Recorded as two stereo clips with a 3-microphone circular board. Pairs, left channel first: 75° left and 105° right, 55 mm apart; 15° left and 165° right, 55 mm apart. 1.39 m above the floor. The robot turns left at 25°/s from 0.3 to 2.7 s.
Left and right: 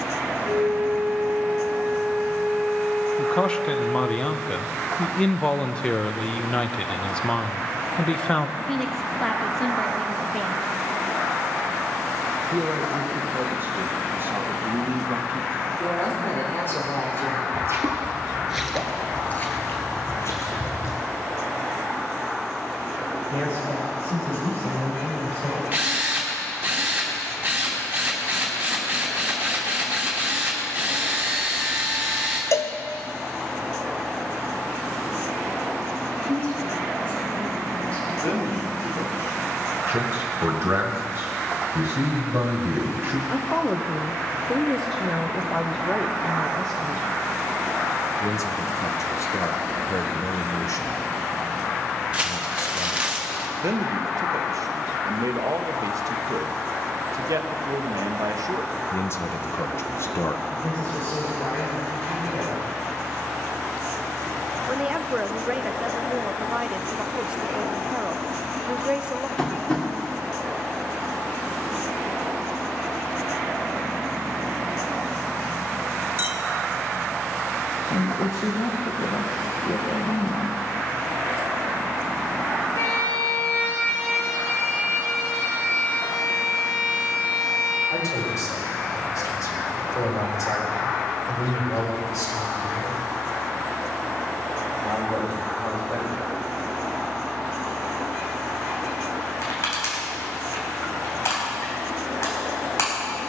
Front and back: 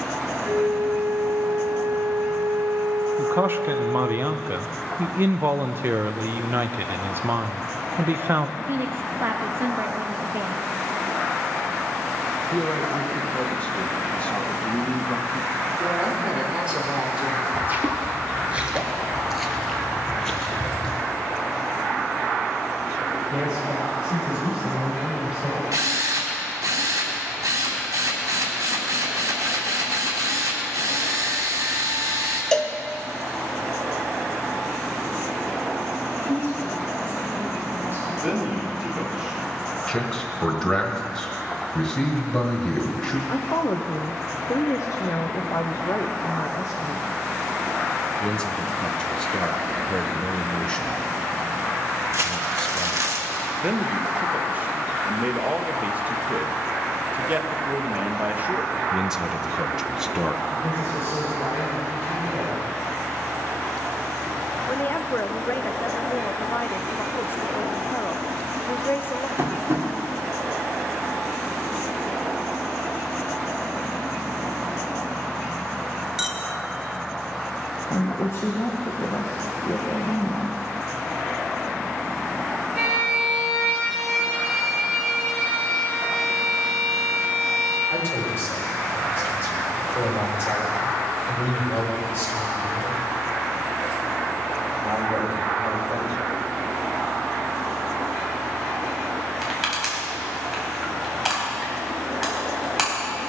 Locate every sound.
0.5 s a flute: 135° right, 1.4 m; by 4.2 s 165° left, 1.4 m
3.2 s a man speaking: 145° left, 0.7 m
8.6 s a woman speaking: 155° left, 0.7 m
12.5 s a man speaking: 50° right, 1.0 m
15.8 s a man speaking: 125° left, 3.5 m
17.5 s footsteps: 120° right, 2 m; by 20.9 s 90° left, 3 m
23.3 s a man speaking: 115° left, 6 m
25.7 s a drill: 170° right, 3 m
32.5 s a cowbell: 90° left, 0.5 m
36.0 s a woman speaking: 140° left, 6.5 m
38.2 s a man speaking: 115° left, 3.5 m
39.9 s a man speaking: 55° right, 1.7 m
43.3 s a woman speaking: 5° right, 0.8 m
48.2 s a man speaking: 90° left, 1.1 m
52.1 s crumpling: 170° right, 1.3 m
53.6 s a man speaking: 105° right, 0.9 m
58.9 s a man speaking: 115° left, 0.7 m
60.5 s a man speaking: 120° left, 6.5 m
64.7 s a woman speaking: 35° right, 0.6 m
69.4 s tapping: 150° left, 3 m
76.2 s a clink: 85° right, 0.8 m
77.9 s a woman speaking: 60° left, 1.1 m
82.7 s a violin: 105° left, 6 m
87.9 s a man speaking: 65° left, 4 m
94.8 s a man speaking: 135° left, 6.5 m
99.4 s crushing: 105° left, 3.5 m